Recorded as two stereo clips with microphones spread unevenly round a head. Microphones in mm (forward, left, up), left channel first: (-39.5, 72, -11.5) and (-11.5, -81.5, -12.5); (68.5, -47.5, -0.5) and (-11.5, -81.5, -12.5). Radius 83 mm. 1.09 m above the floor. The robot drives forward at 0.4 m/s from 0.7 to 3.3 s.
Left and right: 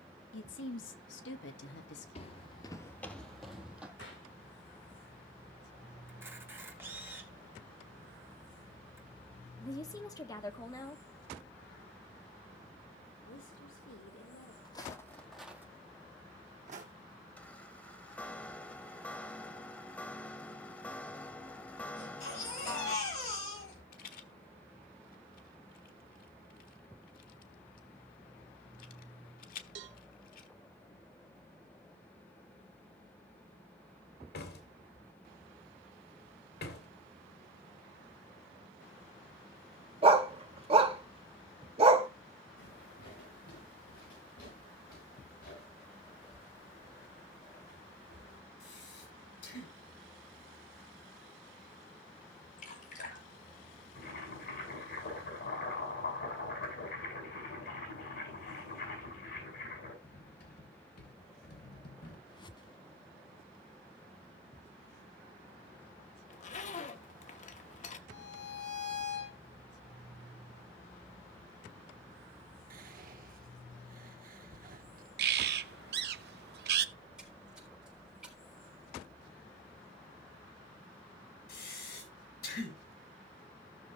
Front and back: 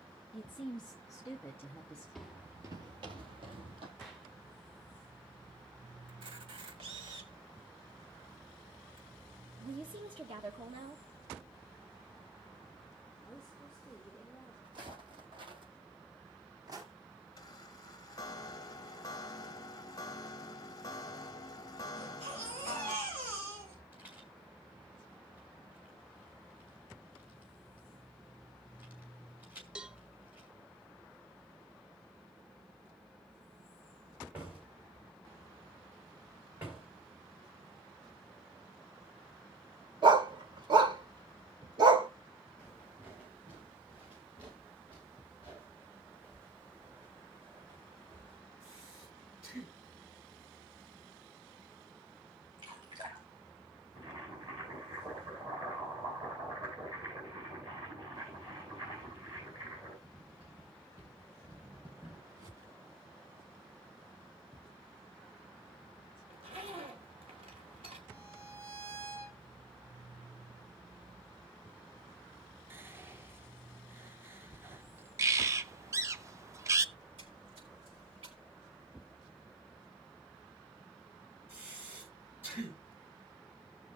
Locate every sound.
0.3 s a woman speaking: 85° left, 1.4 m; by 2.0 s 110° left, 1.4 m
2.1 s footsteps: 95° left, 1.3 m; by 3.9 s 160° right, 2.5 m
4.0 s a clap: 105° left, 9.5 m
6.1 s a camera shutter: 155° right, 2.5 m
9.6 s a woman speaking: 170° left, 1.1 m
13.2 s a woman speaking: 100° left, 3.5 m
14.7 s footsteps: 160° left, 2 m; by 16.9 s 110° right, 2.5 m
17.4 s a chime: 25° left, 0.6 m
22.0 s a baby crying: 145° left, 6.5 m
23.9 s a rattle: 125° left, 1.2 m
29.8 s a cowbell: 75° right, 0.6 m
34.3 s a door slam: 120° left, 2 m
40.0 s a dog barking: 130° right, 1.4 m
42.6 s footsteps: 125° left, 7 m; by 48.4 s 135° left, 11 m
48.6 s breathing: 120° left, 7 m
52.6 s dripping: 140° left, 6 m
54.0 s boiling: 130° left, 7 m
60.0 s cutlery clinking: 125° left, 3.5 m
62.3 s a whoosh: 150° left, 1.3 m
66.3 s a zipper: 145° left, 1.1 m
68.1 s a violin: 145° left, 8 m
72.7 s whispering: 105° right, 1.1 m
75.2 s a bird: 100° right, 0.7 m
77.0 s a splash: 165° right, 5 m
81.5 s breathing: 125° left, 5 m